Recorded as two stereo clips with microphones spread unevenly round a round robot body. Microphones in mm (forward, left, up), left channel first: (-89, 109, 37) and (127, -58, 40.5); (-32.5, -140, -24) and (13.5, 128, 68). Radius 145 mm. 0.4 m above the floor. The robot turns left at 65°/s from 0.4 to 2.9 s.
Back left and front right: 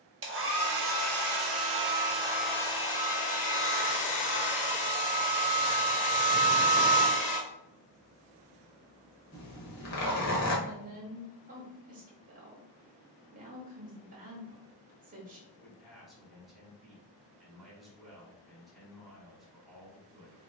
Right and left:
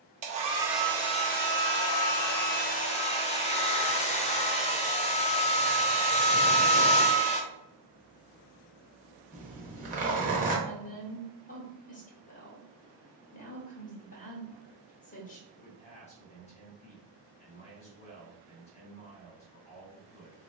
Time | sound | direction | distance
0.2 | a hair dryer | 5° left | 0.6 m
9.3 | a zipper | 150° left | 1.2 m
10.7 | a woman speaking | 90° right | 1.0 m
15.5 | a man speaking | 130° right | 1.3 m